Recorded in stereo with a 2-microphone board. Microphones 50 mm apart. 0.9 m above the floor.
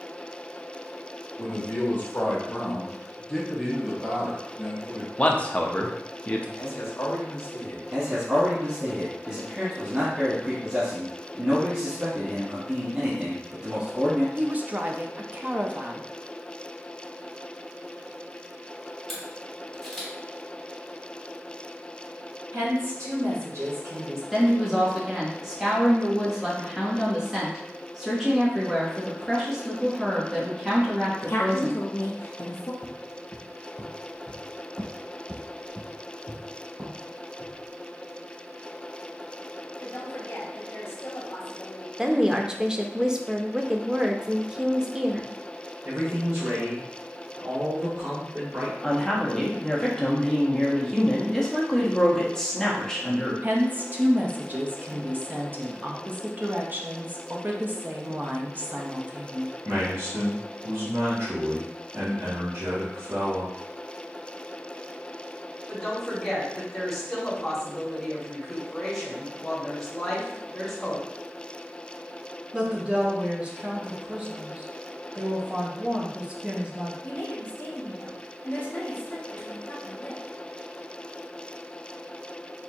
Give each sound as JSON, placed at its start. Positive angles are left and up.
{"t": 1.4, "sound": "a man speaking", "side_deg": 45, "distance_m": 1.6}
{"t": 5.2, "sound": "a man speaking", "side_deg": 25, "distance_m": 0.6}
{"t": 6.6, "sound": "a man speaking", "side_deg": 55, "distance_m": 1.5}
{"t": 7.9, "sound": "a man speaking", "side_deg": -25, "distance_m": 1.3}
{"t": 14.3, "sound": "a woman speaking", "side_deg": -35, "distance_m": 0.5}
{"t": 19.1, "sound": "a camera shutter", "side_deg": 0, "distance_m": 2.5}
{"t": 22.5, "sound": "a woman speaking", "side_deg": -75, "distance_m": 2.0}
{"t": 24.3, "sound": "a woman speaking", "side_deg": -10, "distance_m": 1.5}
{"t": 31.2, "sound": "a woman speaking", "side_deg": 55, "distance_m": 0.6}
{"t": 32.8, "sound": "footsteps", "side_deg": -30, "distance_m": 1.9}
{"t": 39.8, "sound": "a woman speaking", "side_deg": 40, "distance_m": 1.2}
{"t": 42.0, "sound": "a woman speaking", "side_deg": -15, "distance_m": 0.5}
{"t": 45.9, "sound": "a man speaking", "side_deg": -55, "distance_m": 1.7}
{"t": 48.8, "sound": "a woman speaking", "side_deg": 10, "distance_m": 1.1}
{"t": 53.4, "sound": "a woman speaking", "side_deg": -40, "distance_m": 0.8}
{"t": 59.6, "sound": "a man speaking", "side_deg": -60, "distance_m": 2.0}
{"t": 65.7, "sound": "a woman speaking", "side_deg": 5, "distance_m": 2.0}
{"t": 72.5, "sound": "a woman speaking", "side_deg": -20, "distance_m": 0.9}
{"t": 77.0, "sound": "a woman speaking", "side_deg": 35, "distance_m": 1.4}